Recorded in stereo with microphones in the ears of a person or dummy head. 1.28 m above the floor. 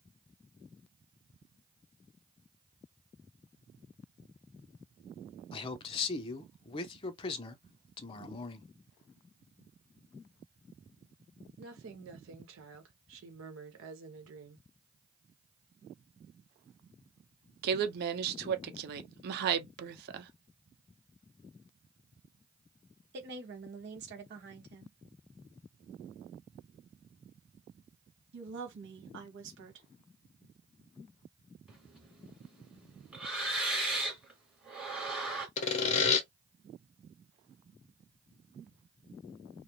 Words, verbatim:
I hope to see you with your prisoner tomorrow morning. Nothing, nothing, child, she murmured as in a dream. Caleb managed to articulate, "My Bertha." It made room and Levine started behind him. "You love me," I whispered.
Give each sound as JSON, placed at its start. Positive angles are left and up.
{"t": 5.5, "sound": "a man speaking", "side_deg": 30, "distance_m": 0.6}
{"t": 11.6, "sound": "a woman speaking", "side_deg": -65, "distance_m": 0.9}
{"t": 17.6, "sound": "a woman speaking", "side_deg": -55, "distance_m": 0.7}
{"t": 23.1, "sound": "a woman speaking", "side_deg": -50, "distance_m": 0.9}
{"t": 28.3, "sound": "a woman speaking", "side_deg": -65, "distance_m": 1.1}
{"t": 31.7, "sound": "breathing", "side_deg": -5, "distance_m": 1.5}
{"t": 35.6, "sound": "sawing", "side_deg": 40, "distance_m": 0.7}